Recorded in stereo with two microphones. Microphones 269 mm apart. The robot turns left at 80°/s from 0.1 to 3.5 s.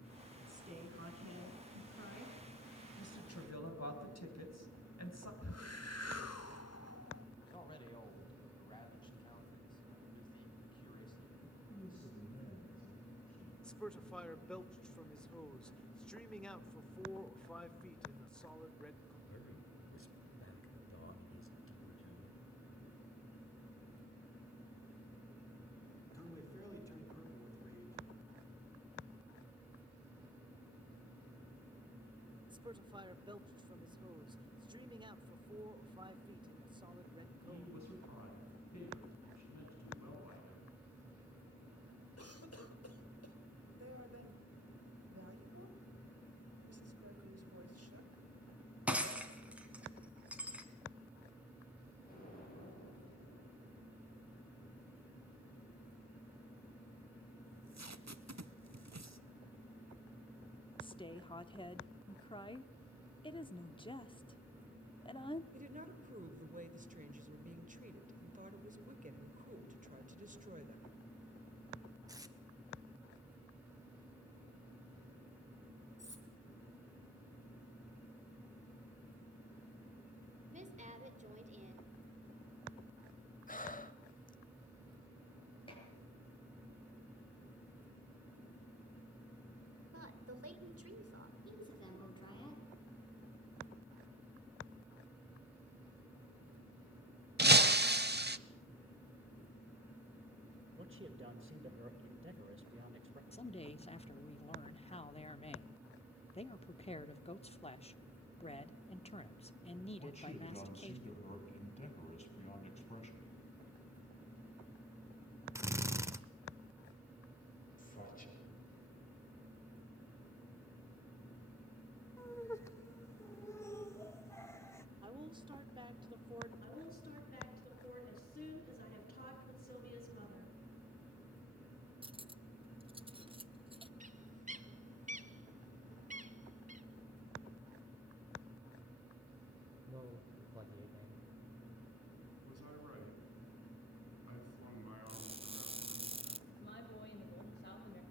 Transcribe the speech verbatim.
Stayed my hand and cried. Mister Travilla bought the tickets and saw. Already old, ravaged countenance, curiously. A spurt of fire belched from his hose, streaming out for four or five feet in the solid red color. Only a fairly tight curtain with rage. A spurt of fire belched from his hose, streaming out for four or five feet in the solid red cone. He was surprised. Big, she meant to do well by him. They are then valuable? Missus Gregory's voice shook. Stay, hothead, and cried. It is no jest. And I... He did not approve the way the strangers were being treated and thought it was wicked and cruel to try to destroy them. Miss Abbott joined in. But the latent dream thought, use of them, O Dryad. What she had done seemed to her indecorous beyond expression. Some days after we learn how they are made, they are prepared of goat's flesh, bread, and turnips, and kneaded by mastication. What she had done seemed to her indecorous beyond expression. Fudge. I will start back to the fort. I will start back to the fort as soon as I have talked with Sylvia's mother. No, replied the again. Was I right? I flung my arms around him. My boy in the golden South America.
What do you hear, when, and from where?
0.5 s a woman speaking: 5° right, 4.5 m; by 2.4 s 160° right, 4.5 m
3.0 s a woman speaking: 35° left (ahead or behind), 3.5 m; by 5.3 s 70° left (ahead or behind), 3.5 m
5.4 s a whoosh: 65° left (ahead or behind), 0.8 m
7.4 s a man speaking: 15° left (ahead or behind), 3.5 m
11.4 s a man speaking: 30° left (ahead or behind), 7 m
13.6 s a man speaking: 5° left (ahead or behind), 1.5 m
19.3 s a man speaking: 50° left (ahead or behind), 2 m
26.1 s a man speaking: 15° left (ahead or behind), 6.5 m
32.5 s a man speaking: 15° right (ahead or behind), 1.1 m
37.4 s a woman speaking: 75° left (ahead or behind), 5 m
42.2 s a cough: 60° left (ahead or behind), 2.5 m
43.8 s a woman speaking: 60° right (ahead or behind), 2.5 m
48.9 s breaking glass: 5° right (ahead or behind), 2.5 m
52.0 s an explosion: 30° left (ahead or behind), 6 m
57.5 s tape being pulled: 75° right (ahead or behind), 0.9 m
60.8 s a woman speaking: 20° left (ahead or behind), 0.9 m
65.5 s a woman speaking: 30° right (ahead or behind), 2 m
72.1 s tape being pulled: 15° right (ahead or behind), 1.3 m
76.0 s cutlery clinking: 10° right (ahead or behind), 4 m
80.5 s a woman speaking: 25° right (ahead or behind), 2.5 m
83.5 s breathing: 30° left (ahead or behind), 0.9 m
85.7 s dishes clattering: 20° left (ahead or behind), 5.5 m
89.9 s a woman speaking: 60° right (ahead or behind), 2.0 m
91.5 s a woman speaking: 20° left (ahead or behind), 6 m
97.4 s breaking glass: 40° right (ahead or behind), 0.8 m
100.8 s a man speaking: 20° right (ahead or behind), 1.8 m
103.3 s a man speaking: 25° left (ahead or behind), 0.9 m
110.0 s a man speaking: 25° left (ahead or behind), 4.5 m
115.5 s a drill: 10° right (ahead or behind), 0.8 m
117.8 s a man speaking: 30° left (ahead or behind), 8.5 m
122.2 s laughter: 10° left (ahead or behind), 0.8 m
125.0 s a woman speaking: 15° right (ahead or behind), 1.4 m
126.6 s a woman speaking: 35° left (ahead or behind), 6 m
132.0 s cutlery clinking: 20° right (ahead or behind), 0.5 m
134.0 s a bird: 30° right (ahead or behind), 0.9 m
139.9 s a man speaking: 15° right (ahead or behind), 2.0 m
142.4 s a man speaking: 65° left (ahead or behind), 5 m
145.1 s crushing: 20° right (ahead or behind), 0.7 m
146.5 s a woman speaking: 40° left (ahead or behind), 2.5 m